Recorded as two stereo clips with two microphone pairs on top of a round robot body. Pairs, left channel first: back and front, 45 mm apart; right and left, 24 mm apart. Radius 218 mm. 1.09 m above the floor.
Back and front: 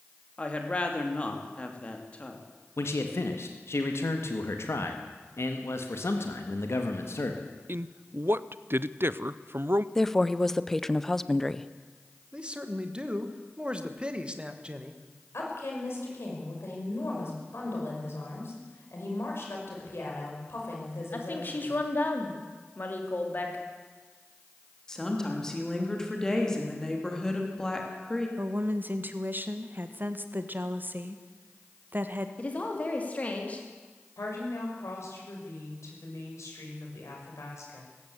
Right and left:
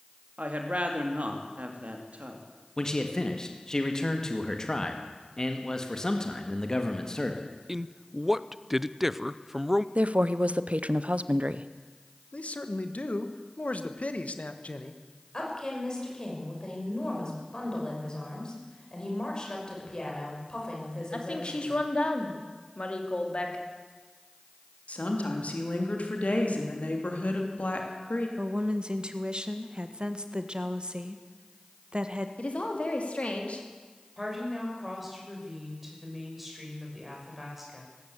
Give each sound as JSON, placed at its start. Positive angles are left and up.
{"t": 0.4, "sound": "a woman speaking", "azimuth_deg": 115, "distance_m": 3.0}
{"t": 2.8, "sound": "a man speaking", "azimuth_deg": -155, "distance_m": 1.7}
{"t": 7.7, "sound": "a man speaking", "azimuth_deg": 10, "distance_m": 0.9}
{"t": 9.9, "sound": "a woman speaking", "azimuth_deg": 95, "distance_m": 1.0}
{"t": 12.3, "sound": "a man speaking", "azimuth_deg": -70, "distance_m": 1.4}
{"t": 15.3, "sound": "a woman speaking", "azimuth_deg": -150, "distance_m": 6.0}
{"t": 21.1, "sound": "a woman speaking", "azimuth_deg": -130, "distance_m": 3.0}
{"t": 24.9, "sound": "a woman speaking", "azimuth_deg": -105, "distance_m": 3.0}
{"t": 28.4, "sound": "a woman speaking", "azimuth_deg": 40, "distance_m": 1.8}
{"t": 32.4, "sound": "a woman speaking", "azimuth_deg": -120, "distance_m": 3.0}
{"t": 34.2, "sound": "a woman speaking", "azimuth_deg": 175, "distance_m": 6.5}